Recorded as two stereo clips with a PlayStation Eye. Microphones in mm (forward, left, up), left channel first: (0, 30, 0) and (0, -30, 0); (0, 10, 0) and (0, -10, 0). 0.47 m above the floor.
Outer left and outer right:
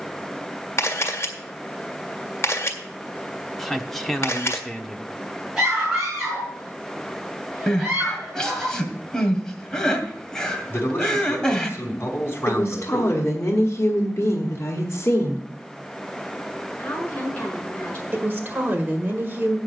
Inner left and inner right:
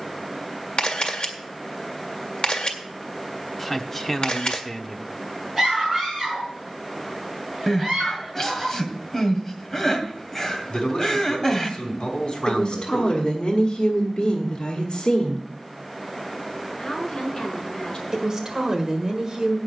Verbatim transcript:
I cannot understand you. The delay soon bubbles round the throat. It was taller than any human being that I had seen. How can Anna imagine? It was taller than any human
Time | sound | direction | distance
0.8 | a camera shutter | 50° left (ahead or behind) | 1.9 m
3.6 | a man speaking | 5° left (ahead or behind) | 1.0 m
5.6 | a scream | 10° right (ahead or behind) | 5.5 m
7.7 | crying | 15° left (ahead or behind) | 1.9 m
10.7 | a man speaking | 40° left (ahead or behind) | 3.5 m
12.5 | a woman speaking | 45° left (ahead or behind) | 1.8 m
16.8 | a woman speaking | 30° left (ahead or behind) | 5 m
18.1 | a woman speaking | 35° right (ahead or behind) | 1.6 m